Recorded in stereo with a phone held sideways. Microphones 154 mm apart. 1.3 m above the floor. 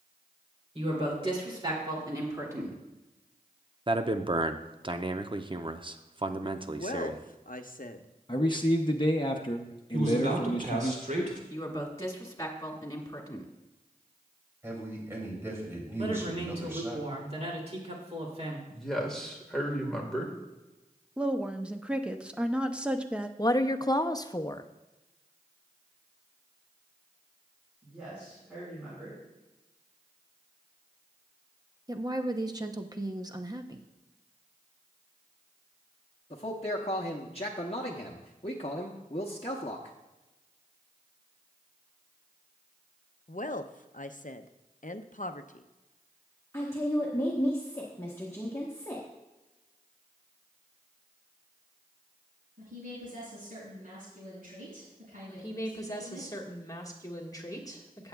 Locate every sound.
0.8 s a woman speaking: 40° right (ahead or behind), 3 m; by 2.8 s 15° right (ahead or behind), 2 m
3.9 s a man speaking: 35° right (ahead or behind), 0.6 m
6.7 s a woman speaking: 65° left (ahead or behind), 0.7 m
8.3 s a man speaking: 30° left (ahead or behind), 0.6 m
9.9 s a man speaking: 55° right (ahead or behind), 3 m
11.5 s a woman speaking: 20° left (ahead or behind), 1.6 m
14.6 s a man speaking: 15° right (ahead or behind), 2.5 m
16.0 s a man speaking: 45° right (ahead or behind), 2.5 m
18.7 s a man speaking: 5° left (ahead or behind), 1.6 m
21.2 s a woman speaking: 5° right (ahead or behind), 0.7 m
23.4 s a woman speaking: 25° left (ahead or behind), 0.5 m
27.8 s a man speaking: 10° right (ahead or behind), 5 m
31.9 s a woman speaking: 25° right (ahead or behind), 0.7 m
36.3 s a man speaking: 40° left (ahead or behind), 0.8 m
43.3 s a woman speaking: 60° left (ahead or behind), 0.5 m
46.5 s a woman speaking: 15° left (ahead or behind), 1.2 m
52.6 s a woman speaking: 60° right (ahead or behind), 5.5 m
55.3 s a woman speaking: 25° left (ahead or behind), 1.6 m